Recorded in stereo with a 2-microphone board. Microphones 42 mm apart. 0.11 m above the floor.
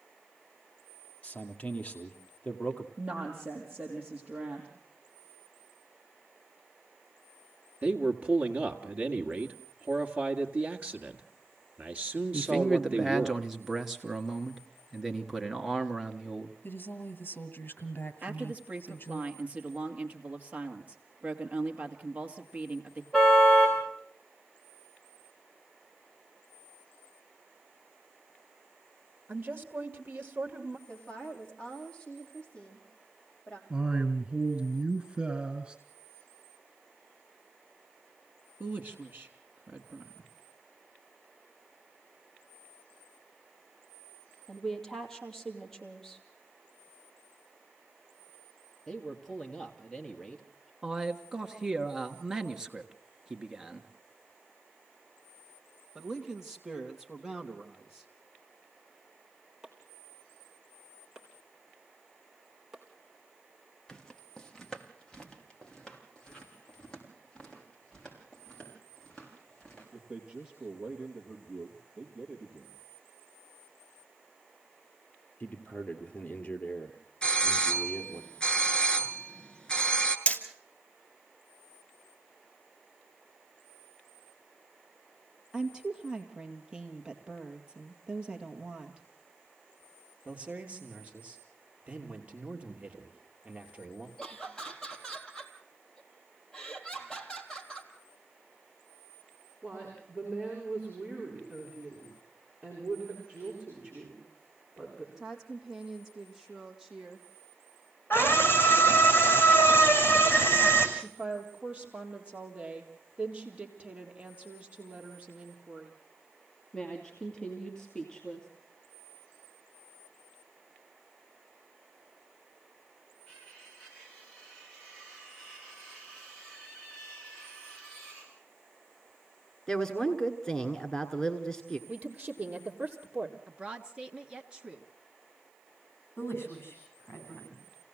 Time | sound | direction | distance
1.2 | a man speaking | 30° left (ahead or behind) | 2.5 m
3.0 | a woman speaking | 20° right (ahead or behind) | 4 m
7.8 | a man speaking | 35° right (ahead or behind) | 1.9 m
12.3 | a man speaking | 10° right (ahead or behind) | 1.4 m
16.6 | a woman speaking | 50° left (ahead or behind) | 2 m
18.2 | a woman speaking | 30° right (ahead or behind) | 2 m
23.1 | a car horn | 10° left (ahead or behind) | 8 m
29.3 | a woman speaking | 45° right (ahead or behind) | 2.5 m
30.9 | a woman speaking | 25° left (ahead or behind) | 5 m
33.7 | a man speaking | 25° right (ahead or behind) | 2 m
38.6 | a woman speaking | 45° right (ahead or behind) | 3 m
44.5 | a woman speaking | 10° left (ahead or behind) | 3 m
48.9 | a man speaking | 5° left (ahead or behind) | 2.5 m
50.8 | a man speaking | 15° right (ahead or behind) | 1.3 m
56.0 | a man speaking | 10° right (ahead or behind) | 2.5 m
59.6 | chopping | 15° right (ahead or behind) | 4 m
63.9 | footsteps | 15° left (ahead or behind) | 1.6 m
69.9 | a man speaking | 15° right (ahead or behind) | 2.5 m
75.4 | a man speaking | 30° left (ahead or behind) | 2.5 m
77.2 | a doorbell | 20° left (ahead or behind) | 1.7 m
80.3 | hammering | 30° left (ahead or behind) | 1.9 m
85.5 | a woman speaking | 20° right (ahead or behind) | 2.5 m
90.2 | a man speaking | 30° right (ahead or behind) | 3 m
94.2 | laughter | 10° left (ahead or behind) | 3.5 m
99.6 | a woman speaking | 20° right (ahead or behind) | 9 m
105.2 | a woman speaking | 5° right (ahead or behind) | 5 m
108.1 | a scream | 50° left (ahead or behind) | 6.5 m
111.0 | a woman speaking | 25° right (ahead or behind) | 3.5 m
116.7 | a woman speaking | 15° left (ahead or behind) | 2.5 m
123.3 | cutlery clinking | 10° left (ahead or behind) | 6.5 m
129.7 | a woman speaking | 15° left (ahead or behind) | 1.6 m
131.9 | a woman speaking | 30° right (ahead or behind) | 3 m
133.5 | a woman speaking | 25° right (ahead or behind) | 1.2 m
136.2 | a woman speaking | 55° left (ahead or behind) | 9 m